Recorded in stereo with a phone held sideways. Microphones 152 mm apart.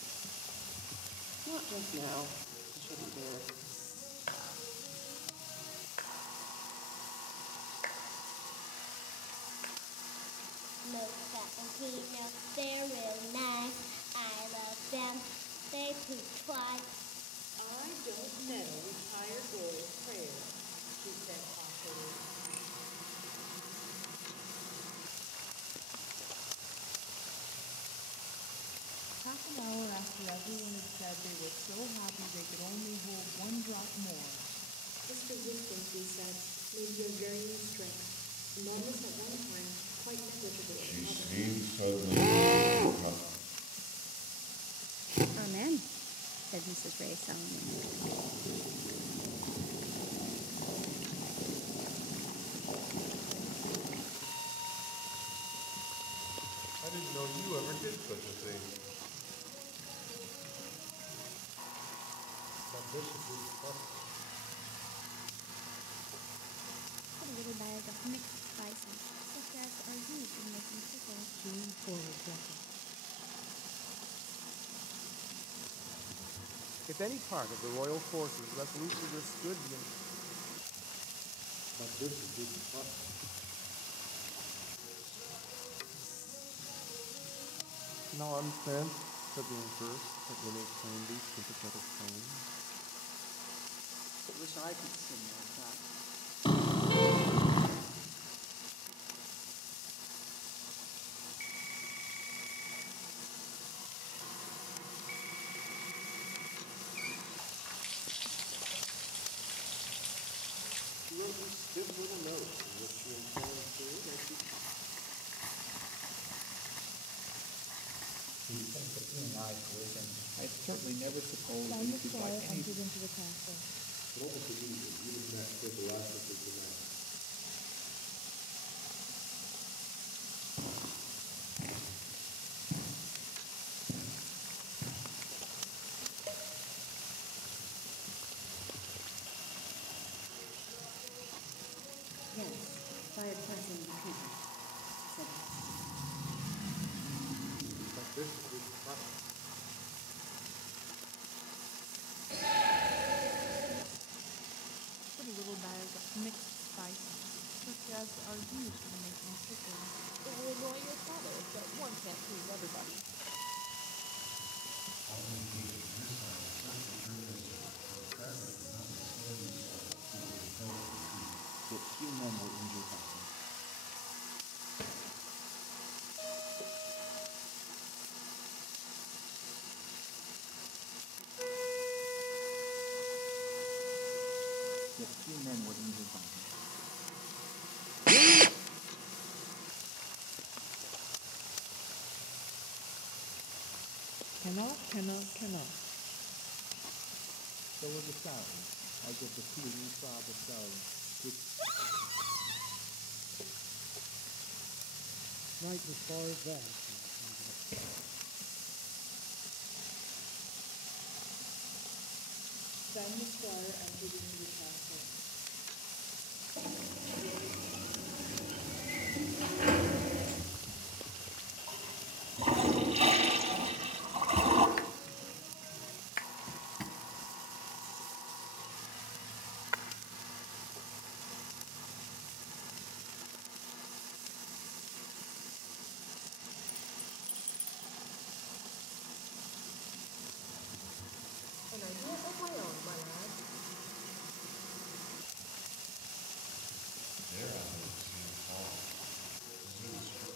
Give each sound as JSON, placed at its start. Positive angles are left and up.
{"t": 1.5, "sound": "a woman speaking", "side_deg": -40, "distance_m": 2.5}
{"t": 4.3, "sound": "a clap", "side_deg": 70, "distance_m": 4.5}
{"t": 10.8, "sound": "singing", "side_deg": -40, "distance_m": 2.0}
{"t": 17.6, "sound": "a woman speaking", "side_deg": -60, "distance_m": 4.0}
{"t": 22.4, "sound": "a crack", "side_deg": -75, "distance_m": 3.0}
{"t": 29.2, "sound": "a woman speaking", "side_deg": 65, "distance_m": 1.8}
{"t": 35.1, "sound": "a woman speaking", "side_deg": -70, "distance_m": 4.0}
{"t": 40.8, "sound": "a man speaking", "side_deg": -60, "distance_m": 5.0}
{"t": 42.1, "sound": "a drill", "side_deg": -60, "distance_m": 1.7}
{"t": 45.4, "sound": "a woman speaking", "side_deg": -70, "distance_m": 0.6}
{"t": 47.5, "sound": "boiling", "side_deg": 70, "distance_m": 5.0}
{"t": 54.1, "sound": "a violin", "side_deg": 35, "distance_m": 2.0}
{"t": 56.8, "sound": "a man speaking", "side_deg": 20, "distance_m": 4.5}
{"t": 62.7, "sound": "a man speaking", "side_deg": -35, "distance_m": 4.5}
{"t": 67.2, "sound": "a woman speaking", "side_deg": -70, "distance_m": 0.9}
{"t": 71.4, "sound": "a woman speaking", "side_deg": 35, "distance_m": 1.1}
{"t": 76.9, "sound": "a man speaking", "side_deg": -20, "distance_m": 0.5}
{"t": 78.9, "sound": "a door slam", "side_deg": 50, "distance_m": 7.5}
{"t": 81.8, "sound": "a man speaking", "side_deg": -35, "distance_m": 2.5}
{"t": 88.1, "sound": "a man speaking", "side_deg": -20, "distance_m": 0.9}
{"t": 94.3, "sound": "a woman speaking", "side_deg": 25, "distance_m": 2.5}
{"t": 96.5, "sound": "a car horn", "side_deg": 35, "distance_m": 3.5}
{"t": 101.4, "sound": "a phone ringing", "side_deg": 50, "distance_m": 3.0}
{"t": 107.0, "sound": "a running tap", "side_deg": 5, "distance_m": 0.8}
{"t": 111.0, "sound": "a man speaking", "side_deg": -60, "distance_m": 3.0}
{"t": 113.4, "sound": "tearing paper", "side_deg": 10, "distance_m": 1.4}
{"t": 118.5, "sound": "a man speaking", "side_deg": -15, "distance_m": 5.0}
{"t": 120.4, "sound": "a man speaking", "side_deg": -55, "distance_m": 2.5}
{"t": 121.7, "sound": "a woman speaking", "side_deg": 35, "distance_m": 0.8}
{"t": 124.2, "sound": "a man speaking", "side_deg": 85, "distance_m": 3.5}
{"t": 130.6, "sound": "footsteps", "side_deg": -50, "distance_m": 6.5}
{"t": 136.3, "sound": "dishes clattering", "side_deg": -45, "distance_m": 3.0}
{"t": 142.3, "sound": "a woman speaking", "side_deg": 80, "distance_m": 3.5}
{"t": 145.5, "sound": "a whoosh", "side_deg": 10, "distance_m": 9.5}
{"t": 147.9, "sound": "a man speaking", "side_deg": -20, "distance_m": 3.0}
{"t": 152.3, "sound": "a shout", "side_deg": -80, "distance_m": 2.5}
{"t": 155.2, "sound": "a woman speaking", "side_deg": 5, "distance_m": 1.2}
{"t": 160.2, "sound": "a woman speaking", "side_deg": -35, "distance_m": 0.8}
{"t": 163.2, "sound": "a violin", "side_deg": 10, "distance_m": 3.0}
{"t": 165.1, "sound": "a man speaking", "side_deg": 35, "distance_m": 9.0}
{"t": 171.7, "sound": "a man speaking", "side_deg": -35, "distance_m": 2.0}
{"t": 174.8, "sound": "a gunshot", "side_deg": 75, "distance_m": 2.0}
{"t": 176.2, "sound": "an alarm", "side_deg": 35, "distance_m": 9.0}
{"t": 181.4, "sound": "a flute", "side_deg": -10, "distance_m": 1.6}
{"t": 185.0, "sound": "a man speaking", "side_deg": -20, "distance_m": 1.8}
{"t": 188.1, "sound": "a drill", "side_deg": -65, "distance_m": 0.5}
{"t": 194.4, "sound": "a woman speaking", "side_deg": 60, "distance_m": 1.0}
{"t": 197.8, "sound": "a man speaking", "side_deg": 40, "distance_m": 1.2}
{"t": 201.6, "sound": "a scream", "side_deg": -40, "distance_m": 1.9}
{"t": 205.6, "sound": "a man speaking", "side_deg": -60, "distance_m": 0.7}
{"t": 207.7, "sound": "a gunshot", "side_deg": 55, "distance_m": 8.0}
{"t": 212.9, "sound": "a woman speaking", "side_deg": 70, "distance_m": 3.0}
{"t": 216.6, "sound": "a sliding door", "side_deg": -60, "distance_m": 2.5}
{"t": 220.5, "sound": "a toilet flushing", "side_deg": -45, "distance_m": 2.5}
{"t": 224.8, "sound": "a clap", "side_deg": 70, "distance_m": 0.9}
{"t": 226.5, "sound": "a drawer", "side_deg": 0, "distance_m": 3.0}
{"t": 229.7, "sound": "breaking glass", "side_deg": -20, "distance_m": 2.0}
{"t": 236.7, "sound": "keys jangling", "side_deg": 5, "distance_m": 1.5}
{"t": 241.7, "sound": "a woman speaking", "side_deg": 30, "distance_m": 4.5}
{"t": 247.3, "sound": "a man speaking", "side_deg": -75, "distance_m": 6.0}